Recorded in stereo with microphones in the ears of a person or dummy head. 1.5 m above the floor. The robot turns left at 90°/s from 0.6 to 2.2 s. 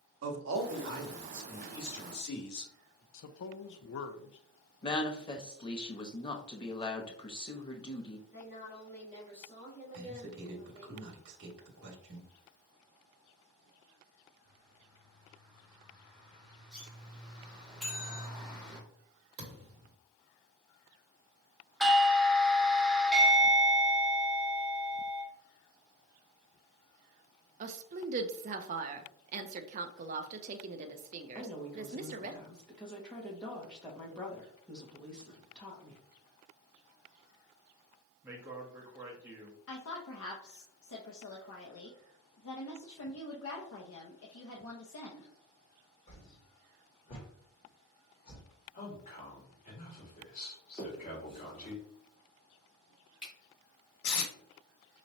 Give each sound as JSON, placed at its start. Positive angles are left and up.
{"t": 0.2, "sound": "a man speaking", "azimuth_deg": -95, "distance_m": 1.1}
{"t": 3.1, "sound": "a man speaking", "side_deg": 60, "distance_m": 0.6}
{"t": 4.8, "sound": "a woman speaking", "side_deg": 20, "distance_m": 0.8}
{"t": 8.3, "sound": "a woman speaking", "side_deg": 0, "distance_m": 2.5}
{"t": 9.9, "sound": "a man speaking", "side_deg": -60, "distance_m": 1.3}
{"t": 14.4, "sound": "a bird", "side_deg": 5, "distance_m": 2.5}
{"t": 17.8, "sound": "a bell", "side_deg": 5, "distance_m": 1.7}
{"t": 19.4, "sound": "a thud", "side_deg": -35, "distance_m": 1.6}
{"t": 21.8, "sound": "a doorbell", "side_deg": 10, "distance_m": 0.7}
{"t": 27.6, "sound": "a woman speaking", "side_deg": -35, "distance_m": 0.6}
{"t": 31.4, "sound": "a woman speaking", "side_deg": 15, "distance_m": 1.5}
{"t": 38.2, "sound": "a man speaking", "side_deg": -5, "distance_m": 1.2}
{"t": 39.7, "sound": "a woman speaking", "side_deg": 75, "distance_m": 0.8}
{"t": 46.1, "sound": "a whoosh", "side_deg": 40, "distance_m": 1.6}
{"t": 48.7, "sound": "a man speaking", "side_deg": 45, "distance_m": 2.5}
{"t": 50.8, "sound": "a finger snap", "side_deg": 5, "distance_m": 2.0}
{"t": 54.0, "sound": "tape being pulled", "side_deg": 70, "distance_m": 1.3}